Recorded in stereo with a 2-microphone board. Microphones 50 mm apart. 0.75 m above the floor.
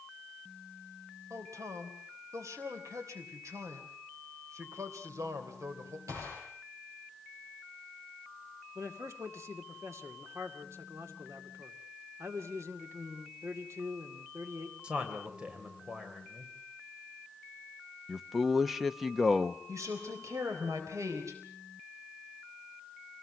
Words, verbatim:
Oh, Tom, they'll surely catch you if you try it. She clutched his arm as though to hold... When I first went to see the professor in the Harvard Psychological Laboratory, I was using between thirty-two and thirty-eight... Sonia looked at him inquiringly. You're foolish if you go. You shall take care of my page.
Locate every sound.
1.3 s a man speaking: 75° right (ahead or behind), 3 m
6.1 s a gunshot: 85° right, 9.5 m
8.8 s a man speaking: 60° right (ahead or behind), 2 m
14.8 s a man speaking: 20° right (ahead or behind), 3.5 m
18.1 s a man speaking: 5° right (ahead or behind), 0.7 m
19.7 s a woman speaking: 75° right (ahead or behind), 3.5 m